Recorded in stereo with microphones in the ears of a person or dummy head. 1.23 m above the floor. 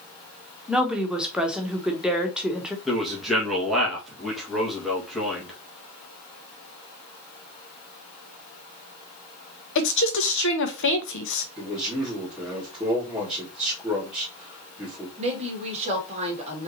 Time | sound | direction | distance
0.7 | a woman speaking | 5° right (ahead or behind) | 1.1 m
2.9 | a man speaking | centre (ahead or behind) | 1.6 m
9.8 | a woman speaking | 60° left (ahead or behind) | 1.0 m
11.6 | a man speaking | 5° right (ahead or behind) | 2.5 m
15.2 | a woman speaking | 35° right (ahead or behind) | 2.5 m